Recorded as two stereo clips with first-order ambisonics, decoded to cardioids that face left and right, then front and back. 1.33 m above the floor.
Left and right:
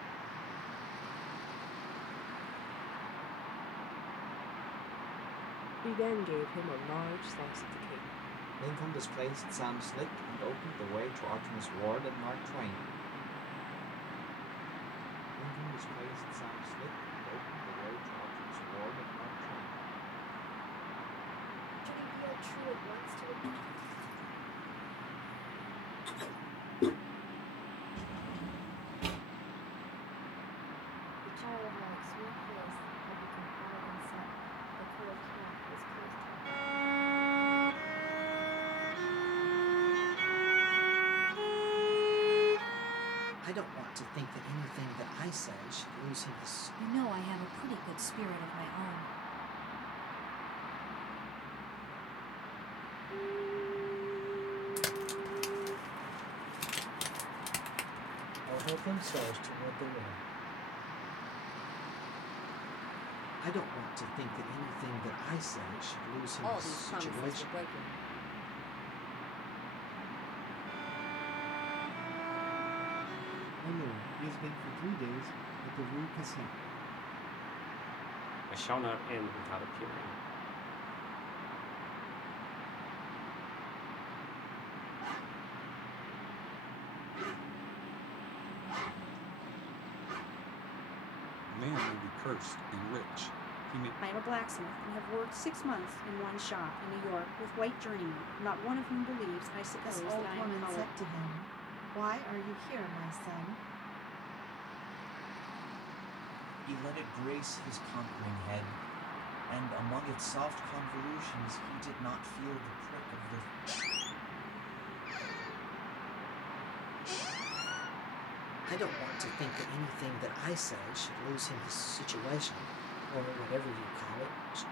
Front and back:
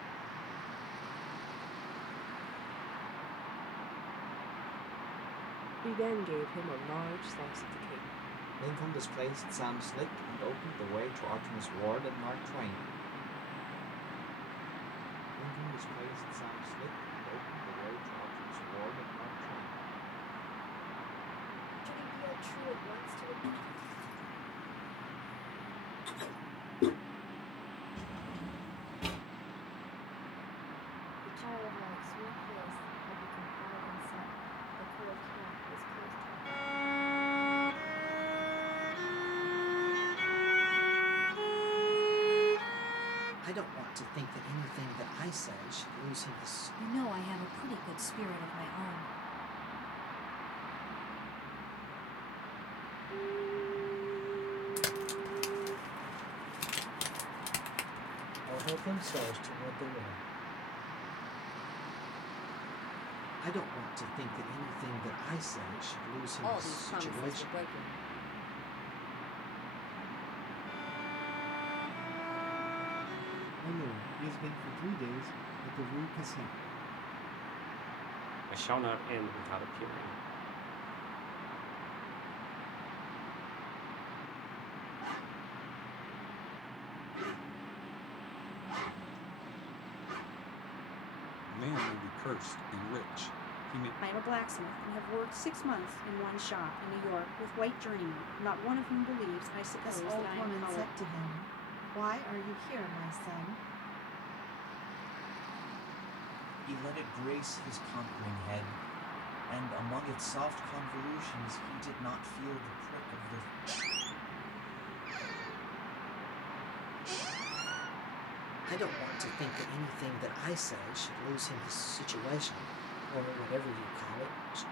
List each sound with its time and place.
5.8 s a woman speaking: 110° left, 0.5 m
8.6 s a man speaking: 140° right, 0.9 m
15.4 s a man speaking: 150° right, 0.7 m
21.9 s a woman speaking: 70° right, 1.3 m
23.4 s a toilet flushing: 30° left, 0.6 m
28.0 s a drawer: 90° right, 1.3 m
31.2 s a woman speaking: 85° right, 1.3 m
36.5 s a violin: 75° right, 1.5 m
43.4 s a man speaking: 120° right, 0.8 m
46.8 s a woman speaking: 80° right, 0.9 m
53.1 s a flute: 85° right, 0.9 m
54.8 s a crack: 25° left, 0.8 m
58.5 s a man speaking: 105° right, 1.0 m
63.4 s a man speaking: 90° left, 0.6 m
66.4 s a woman speaking: 10° left, 0.6 m
70.7 s a violin: 75° right, 1.5 m
73.6 s a man speaking: 125° right, 1.7 m
78.5 s a man speaking: 160° left, 0.7 m
85.0 s a whoosh: 105° right, 1.4 m
91.5 s a man speaking: 50° right, 0.6 m
94.0 s a woman speaking: 25° left, 0.6 m
99.8 s a woman speaking: 115° right, 1.5 m
106.7 s a man speaking: 100° right, 1.4 m
113.7 s a squeak: 135° left, 0.5 m
118.7 s a man speaking: 45° left, 0.6 m